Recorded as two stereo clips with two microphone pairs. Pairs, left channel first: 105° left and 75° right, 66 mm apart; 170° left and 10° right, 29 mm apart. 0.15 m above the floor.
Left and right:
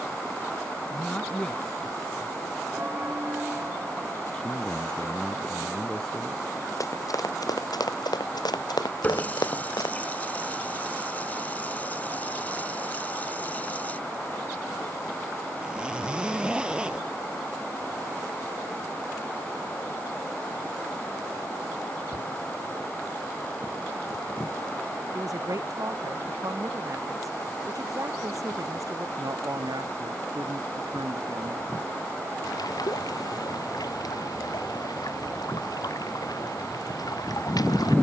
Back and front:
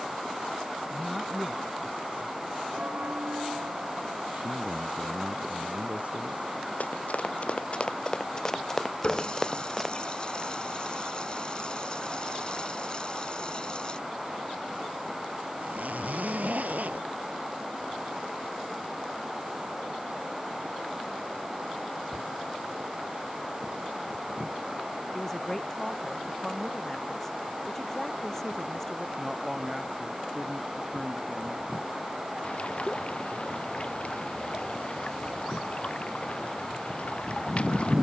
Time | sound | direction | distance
0.9 | a man speaking | 65° left | ?
2.7 | a bell | 20° right | ?
4.3 | a man speaking | 25° left | ?
6.8 | running footsteps | 140° left | ?
9.0 | a running tap | 150° left | ?
15.6 | a zipper | straight ahead | ?
22.1 | a shout | 90° left | ?
25.1 | a woman speaking | 110° right | ?
29.2 | a man speaking | 95° right | ?
32.4 | a bird | 125° left | ?